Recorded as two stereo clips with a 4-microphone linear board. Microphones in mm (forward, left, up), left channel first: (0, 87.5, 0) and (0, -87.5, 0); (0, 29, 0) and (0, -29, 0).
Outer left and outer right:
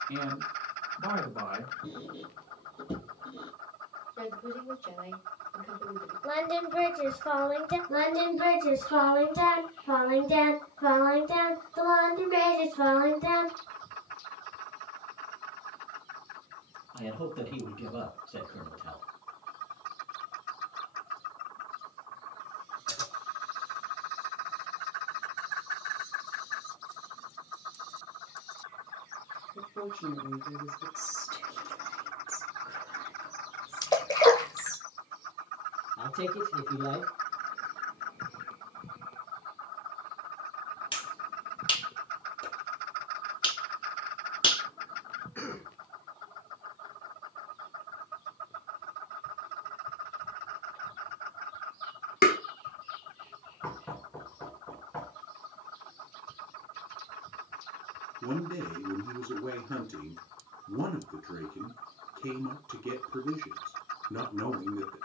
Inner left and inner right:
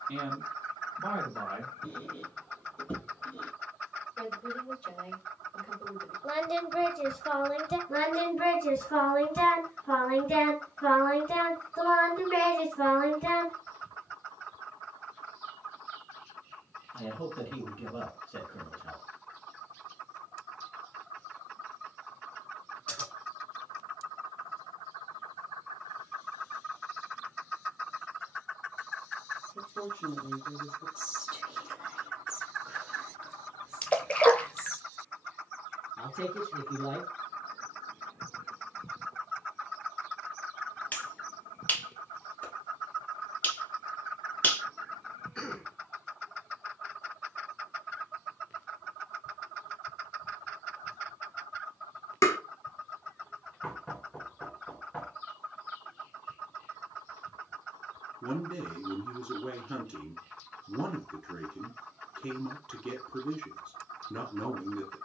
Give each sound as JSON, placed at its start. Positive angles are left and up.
{"t": 0.1, "sound": "a man speaking", "side_deg": -20, "distance_m": 1.4}
{"t": 1.8, "sound": "a squeak", "side_deg": 25, "distance_m": 1.0}
{"t": 4.2, "sound": "a woman speaking", "side_deg": 15, "distance_m": 2.0}
{"t": 6.2, "sound": "singing", "side_deg": 0, "distance_m": 0.6}
{"t": 7.9, "sound": "singing", "side_deg": 25, "distance_m": 1.5}
{"t": 16.9, "sound": "a man speaking", "side_deg": 25, "distance_m": 1.6}
{"t": 22.9, "sound": "scissors", "side_deg": 20, "distance_m": 1.1}
{"t": 29.6, "sound": "a woman speaking", "side_deg": 30, "distance_m": 1.6}
{"t": 30.9, "sound": "whispering", "side_deg": -20, "distance_m": 1.2}
{"t": 33.8, "sound": "a splash", "side_deg": 25, "distance_m": 0.6}
{"t": 36.0, "sound": "a man speaking", "side_deg": -35, "distance_m": 2.5}
{"t": 40.9, "sound": "a finger snap", "side_deg": 30, "distance_m": 1.0}
{"t": 45.4, "sound": "a cough", "side_deg": 10, "distance_m": 1.3}
{"t": 52.2, "sound": "tapping", "side_deg": 60, "distance_m": 0.6}
{"t": 53.6, "sound": "knocking", "side_deg": 15, "distance_m": 1.2}
{"t": 58.2, "sound": "a man speaking", "side_deg": -20, "distance_m": 1.3}